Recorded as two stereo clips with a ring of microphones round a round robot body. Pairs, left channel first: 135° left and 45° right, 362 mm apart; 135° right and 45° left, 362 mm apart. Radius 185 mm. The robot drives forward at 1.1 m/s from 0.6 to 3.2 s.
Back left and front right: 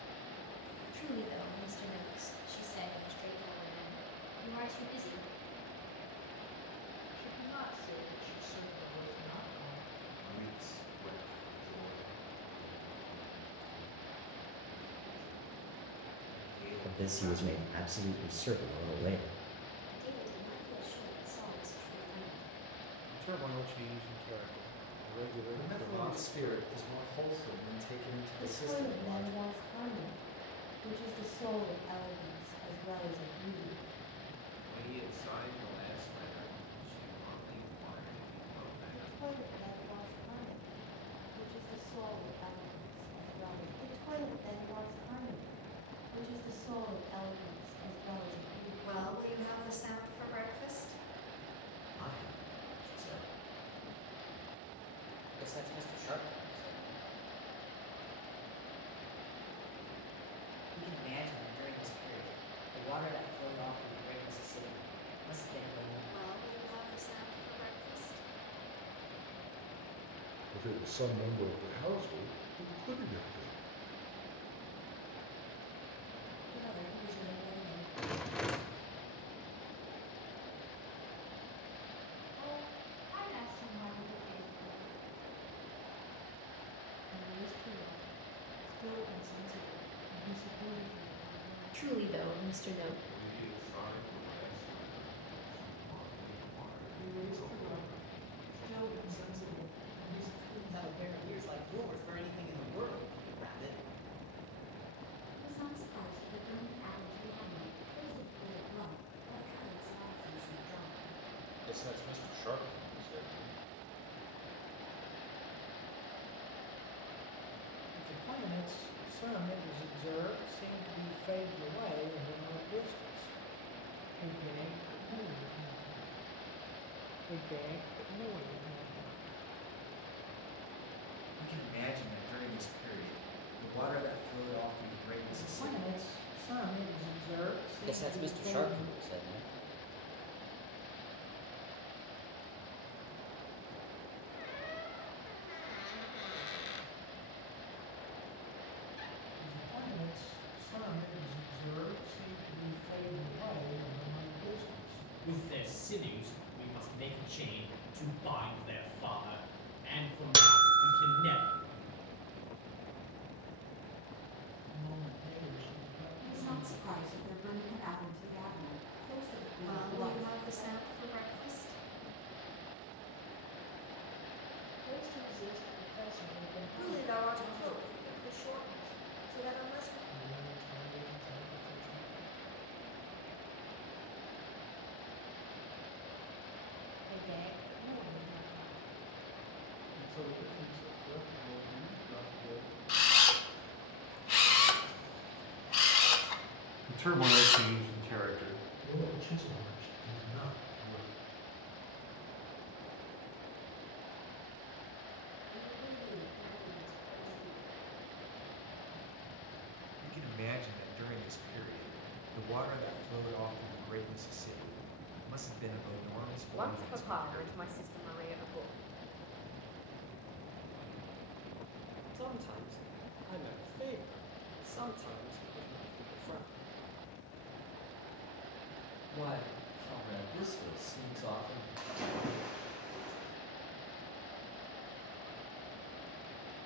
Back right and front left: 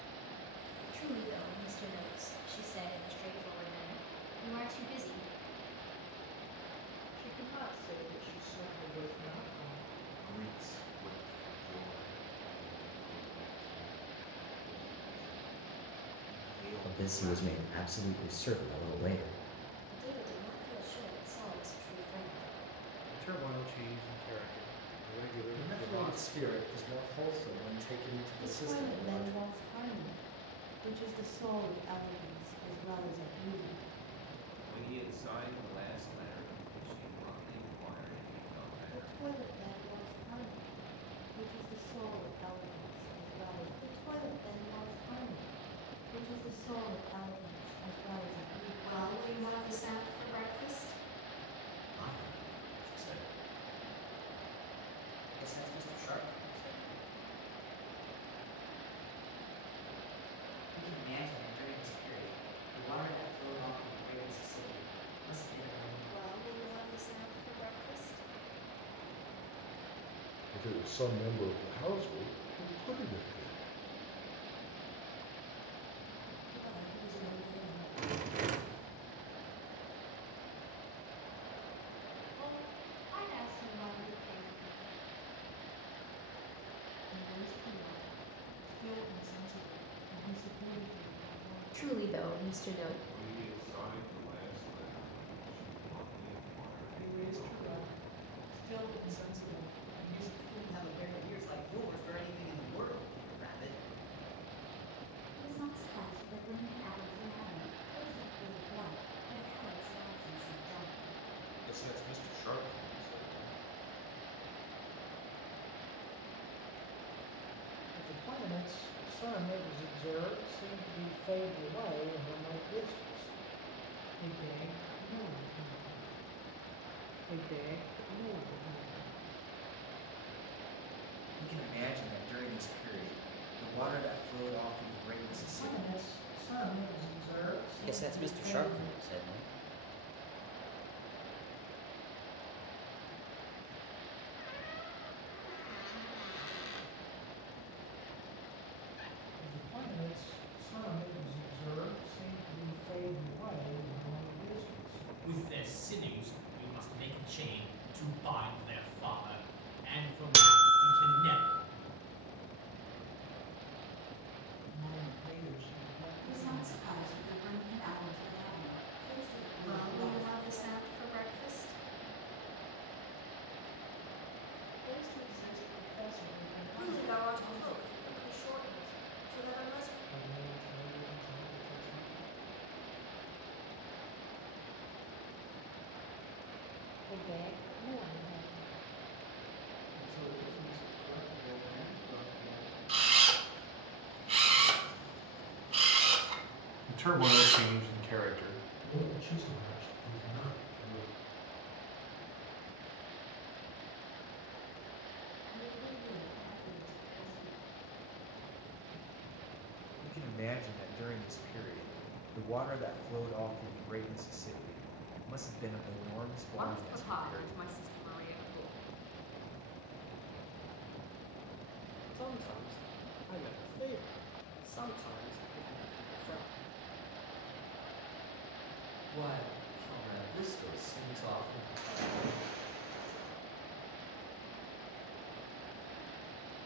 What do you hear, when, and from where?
0.9 s a woman speaking: 80° left, 2.5 m; by 5.3 s 135° left, 3 m
7.2 s a woman speaking: 155° left, 1.5 m
10.1 s a man speaking: 125° left, 3.5 m
16.8 s a man speaking: 95° right, 1.0 m
19.9 s a woman speaking: 125° left, 3 m
23.1 s a man speaking: 100° right, 1.0 m
25.6 s a man speaking: 100° left, 2.5 m
28.4 s a woman speaking: 65° left, 2.5 m
34.7 s a man speaking: 90° left, 2.5 m
38.9 s a woman speaking: 115° left, 2 m
43.8 s a woman speaking: 60° right, 2.5 m
48.8 s a woman speaking: 165° right, 4 m
52.0 s a man speaking: 55° left, 1.8 m
55.4 s a man speaking: 120° right, 2.5 m
60.8 s a man speaking: 160° right, 3.5 m
66.1 s a woman speaking: 160° left, 1.4 m
70.5 s a man speaking: 75° right, 1.2 m
76.5 s a woman speaking: 165° right, 2.5 m
78.0 s a rattle: 50° left, 0.5 m
82.4 s a woman speaking: 85° left, 3.5 m
87.1 s a woman speaking: 90° right, 2.5 m
91.7 s a woman speaking: 70° right, 1.5 m
93.1 s a man speaking: 120° left, 2.5 m
97.0 s a woman speaking: 30° left, 5.5 m
100.4 s a man speaking: 110° right, 1.9 m
105.4 s a woman speaking: 115° left, 2 m
111.7 s a man speaking: 120° right, 1.7 m
118.0 s a man speaking: 160° left, 1.4 m
124.2 s a woman speaking: 95° right, 1.7 m
127.3 s a woman speaking: 55° left, 1.0 m
131.4 s a man speaking: 95° left, 2.5 m
135.3 s a man speaking: 125° right, 3 m
137.9 s a man speaking: 10° left, 0.9 m
144.3 s a squeak: 170° left, 1.1 m
149.4 s a man speaking: 145° left, 3 m
155.2 s a man speaking: 70° left, 4.5 m
160.3 s a buzzer: 10° left, 0.9 m
164.7 s a woman speaking: 15° left, 3 m
166.2 s a woman speaking: 40° left, 5.5 m
169.6 s a woman speaking: straight ahead, 3.5 m
174.7 s a woman speaking: 160° right, 2.5 m
176.8 s a woman speaking: 165° right, 1.8 m
180.1 s a man speaking: 160° left, 3 m
187.1 s a woman speaking: 60° right, 1.5 m
190.0 s a man speaking: 55° left, 3.5 m
192.9 s a camera shutter: 120° left, 1.2 m
196.9 s a man speaking: 35° left, 2.5 m
198.8 s a man speaking: 150° right, 3.5 m
205.5 s a woman speaking: 175° right, 4 m
210.0 s a man speaking: 55° right, 1.3 m
216.5 s a woman speaking: 125° right, 1.3 m
222.2 s a man speaking: 85° right, 0.9 m
229.1 s a man speaking: 70° left, 4.5 m
231.8 s a splash: 40° left, 2.5 m